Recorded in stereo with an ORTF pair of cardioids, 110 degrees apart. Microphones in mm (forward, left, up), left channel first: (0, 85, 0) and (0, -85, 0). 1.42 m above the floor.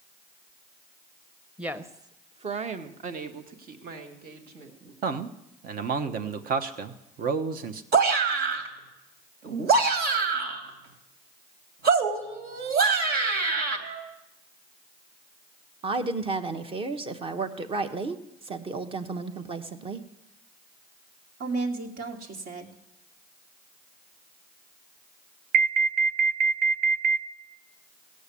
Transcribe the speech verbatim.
Yes, for I am unable to keep my engagement. Some, and among them Lukashka, rose and st- I didn't have any fears if I worked it rightly, said the old gentleman complacently. Oh, Mamsie, don't, she said.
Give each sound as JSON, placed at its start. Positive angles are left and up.
{"t": 1.6, "sound": "a woman speaking", "azimuth_deg": -5, "distance_m": 1.0}
{"t": 5.0, "sound": "a man speaking", "azimuth_deg": -60, "distance_m": 1.2}
{"t": 7.9, "sound": "a shout", "azimuth_deg": -70, "distance_m": 2.5}
{"t": 13.8, "sound": "a flute", "azimuth_deg": -45, "distance_m": 1.8}
{"t": 15.8, "sound": "a woman speaking", "azimuth_deg": -35, "distance_m": 1.1}
{"t": 21.4, "sound": "a woman speaking", "azimuth_deg": -65, "distance_m": 1.9}
{"t": 25.5, "sound": "an alarm", "azimuth_deg": -60, "distance_m": 0.6}